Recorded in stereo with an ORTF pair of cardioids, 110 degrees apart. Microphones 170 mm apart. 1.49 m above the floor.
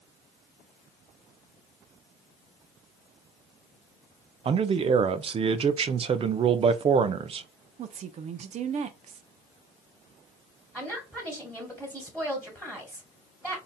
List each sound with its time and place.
4.5 s a man speaking: 35° right, 0.6 m
7.8 s a woman speaking: 45° right, 0.6 m
10.7 s a woman speaking: straight ahead, 1.6 m